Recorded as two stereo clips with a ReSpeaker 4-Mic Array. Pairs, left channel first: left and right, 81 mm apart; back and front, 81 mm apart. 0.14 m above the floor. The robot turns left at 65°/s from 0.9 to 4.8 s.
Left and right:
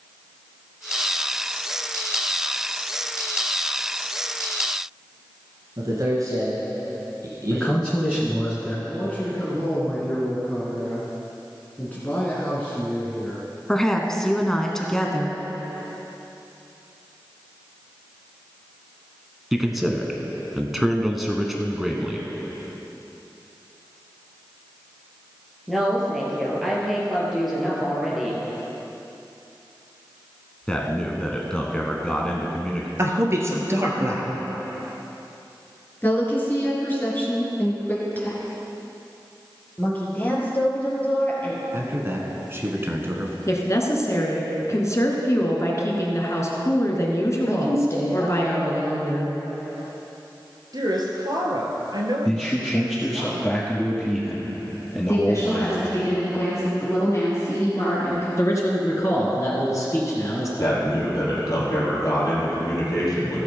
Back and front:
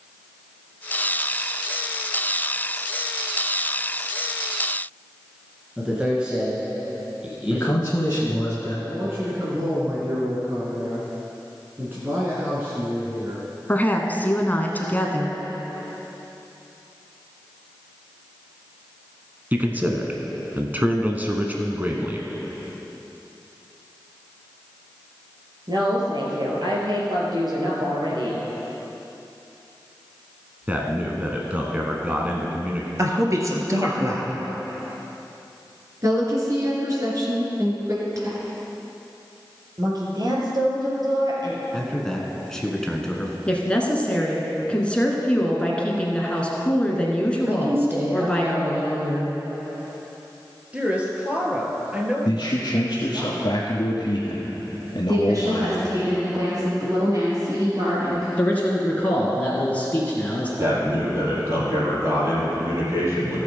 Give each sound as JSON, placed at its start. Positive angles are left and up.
{"t": 5.8, "sound": "a man speaking", "azimuth_deg": -75, "distance_m": 2.5}
{"t": 7.5, "sound": "a man speaking", "azimuth_deg": 160, "distance_m": 1.7}
{"t": 8.9, "sound": "a man speaking", "azimuth_deg": 35, "distance_m": 1.9}
{"t": 13.7, "sound": "a woman speaking", "azimuth_deg": 165, "distance_m": 1.1}
{"t": 19.5, "sound": "a man speaking", "azimuth_deg": -5, "distance_m": 1.1}
{"t": 25.7, "sound": "a woman speaking", "azimuth_deg": -5, "distance_m": 3.0}
{"t": 30.7, "sound": "a man speaking", "azimuth_deg": 30, "distance_m": 1.1}
{"t": 33.0, "sound": "a man speaking", "azimuth_deg": -40, "distance_m": 2.0}
{"t": 36.0, "sound": "a woman speaking", "azimuth_deg": 30, "distance_m": 2.5}
{"t": 39.8, "sound": "a woman speaking", "azimuth_deg": 25, "distance_m": 3.5}
{"t": 41.7, "sound": "a man speaking", "azimuth_deg": -105, "distance_m": 1.5}
{"t": 43.5, "sound": "a woman speaking", "azimuth_deg": 110, "distance_m": 1.7}
{"t": 47.5, "sound": "a woman speaking", "azimuth_deg": 55, "distance_m": 2.5}
{"t": 50.7, "sound": "a woman speaking", "azimuth_deg": -70, "distance_m": 2.0}
{"t": 52.2, "sound": "a man speaking", "azimuth_deg": 160, "distance_m": 1.9}
{"t": 55.1, "sound": "a woman speaking", "azimuth_deg": 40, "distance_m": 3.5}
{"t": 58.4, "sound": "a man speaking", "azimuth_deg": 120, "distance_m": 2.5}
{"t": 60.6, "sound": "a man speaking", "azimuth_deg": 50, "distance_m": 4.5}